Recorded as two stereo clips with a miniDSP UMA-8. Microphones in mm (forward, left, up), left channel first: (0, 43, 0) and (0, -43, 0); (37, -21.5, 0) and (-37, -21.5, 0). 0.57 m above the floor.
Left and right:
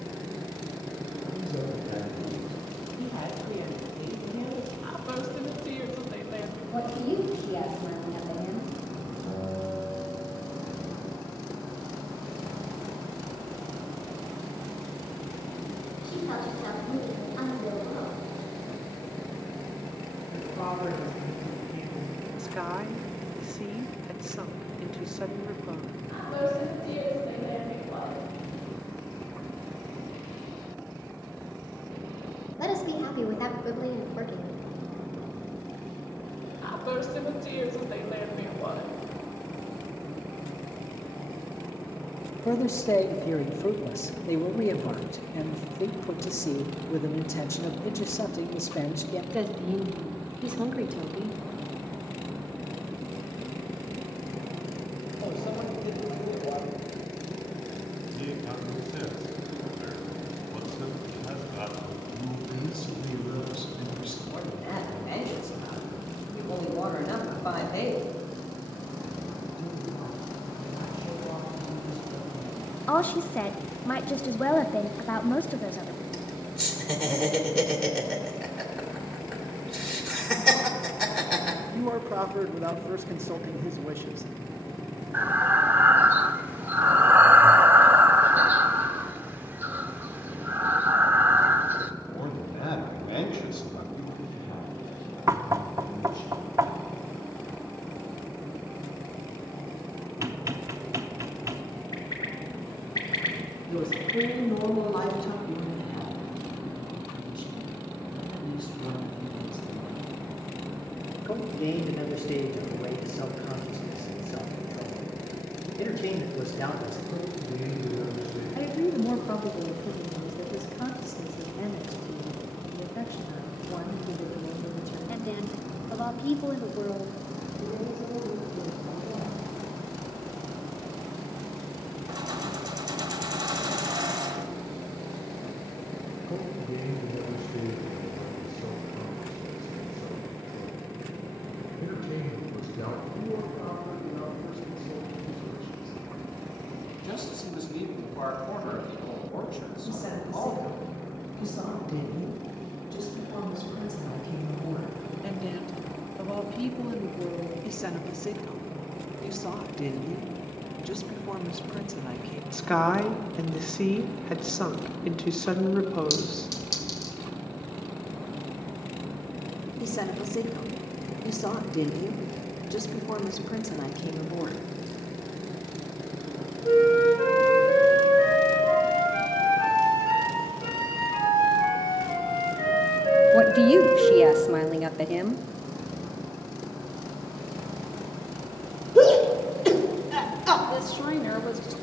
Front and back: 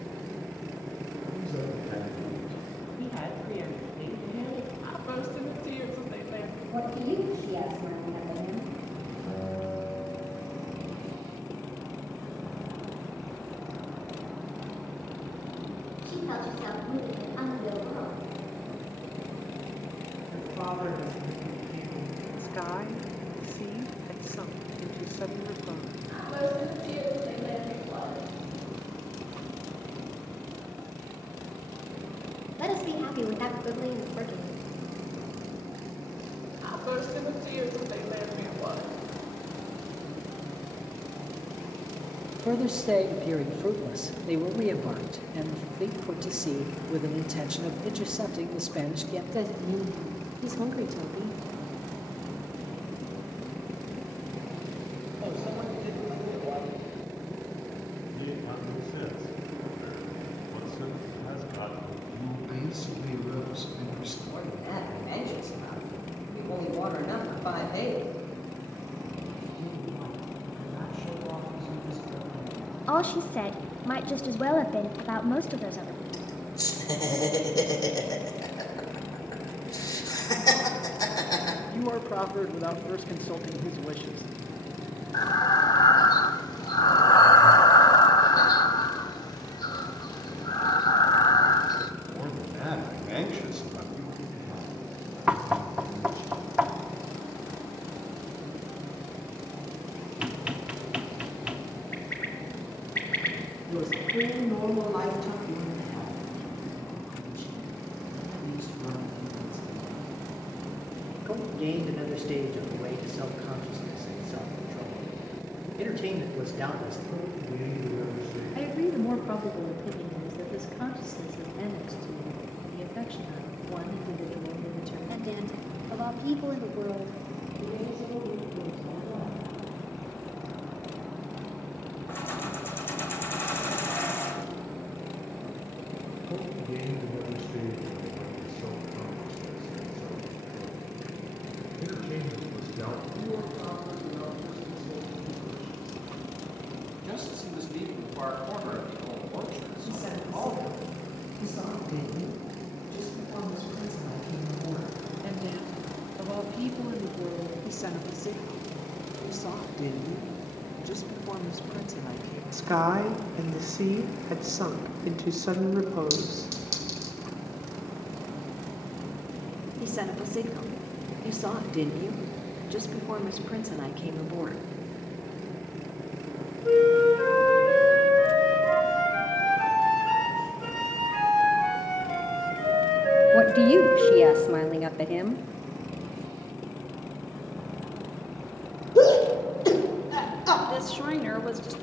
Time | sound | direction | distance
1.3 | a man speaking | 75° left | 7 m
3.0 | a woman speaking | 70° left | 3 m
4.8 | a woman speaking | 20° left | 1.3 m
6.7 | a woman speaking | 145° left | 3 m
9.3 | a guitar | 65° left | 3 m
16.0 | a woman speaking | 65° left | 5.5 m
20.3 | a woman speaking | 75° left | 7 m
22.4 | a woman speaking | 20° right | 0.7 m
26.1 | a woman speaking | 95° left | 3.5 m
32.6 | a woman speaking | 60° left | 2.0 m
36.6 | a woman speaking | 130° left | 2.5 m
42.5 | a man speaking | 110° left | 0.9 m
49.3 | a woman speaking | 160° right | 1.3 m
55.2 | a microwave | 110° left | 2 m
58.1 | a man speaking | 10° left | 3 m
62.5 | a man speaking | 95° left | 4.5 m
64.2 | a man speaking | 40° left | 3.5 m
69.6 | a man speaking | 90° left | 3 m
72.9 | a woman speaking | 40° left | 0.7 m
76.1 | laughter | 10° left | 2.5 m
81.7 | a man speaking | 55° right | 0.7 m
85.1 | breathing | 25° right | 0.6 m
92.1 | a man speaking | 100° left | 2.5 m
93.9 | a man speaking | 125° left | 5 m
95.3 | knocking | 110° right | 0.7 m
101.9 | a bird | 65° left | 1.8 m
103.7 | a woman speaking | 90° left | 4 m
105.5 | a man speaking | 60° left | 4.5 m
111.2 | a man speaking | 115° left | 1.4 m
117.1 | a man speaking | 65° left | 8 m
118.5 | a woman speaking | 65° left | 1.0 m
125.1 | a woman speaking | 150° left | 1.0 m
127.6 | a woman speaking | 60° left | 7 m
132.1 | keys jangling | 55° right | 1.5 m
136.3 | a man speaking | 75° left | 2.0 m
143.1 | a man speaking | 95° left | 6 m
147.0 | a man speaking | 110° left | 3.5 m
149.8 | a woman speaking | 60° left | 3.5 m
155.2 | a woman speaking | 165° left | 1.2 m
157.6 | a woman speaking | 15° left | 1.0 m
162.5 | a woman speaking | 170° left | 1.0 m
166.1 | a clink | 135° left | 2 m
169.8 | a woman speaking | 115° left | 1.1 m
176.6 | a flute | 95° left | 5 m
183.3 | a woman speaking | 20° right | 0.6 m
188.9 | a shout | 5° left | 2 m
190.7 | a woman speaking | 85° left | 1.1 m